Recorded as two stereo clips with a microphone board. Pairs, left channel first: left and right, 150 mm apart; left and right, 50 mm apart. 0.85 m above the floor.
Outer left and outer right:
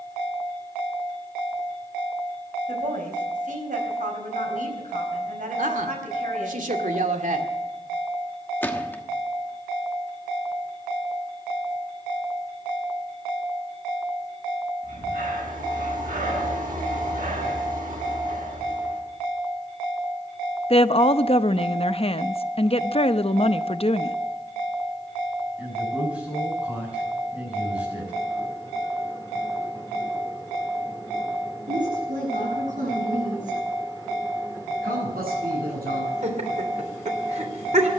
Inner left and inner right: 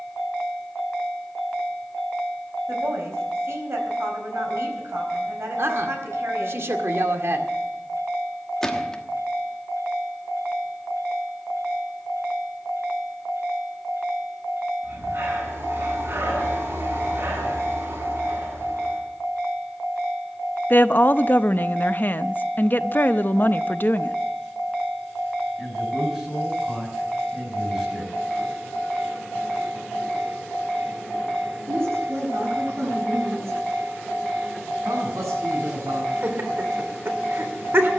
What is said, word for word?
The boys, seeing that the father would not leave the coffin and that it might Ah, have to carry she shook her additional yellow head. They have all the governing in their hands and get very little money for doing it. And the roof's all hot and used it. This is quite awkward for my knees. Oh, must be, little dog.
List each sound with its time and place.
2.7 s a woman speaking: 65° right (ahead or behind), 4.5 m
5.6 s a woman speaking: 60° right (ahead or behind), 2.0 m
8.6 s a gunshot: 10° left (ahead or behind), 1.2 m
14.8 s breathing: 65° right (ahead or behind), 8 m
20.7 s a woman speaking: 40° left (ahead or behind), 0.6 m
25.6 s a man speaking: 10° right (ahead or behind), 7 m
31.7 s a woman speaking: 60° right (ahead or behind), 9 m
34.8 s a man speaking: 85° right, 8 m
36.2 s laughter: 50° right (ahead or behind), 3.5 m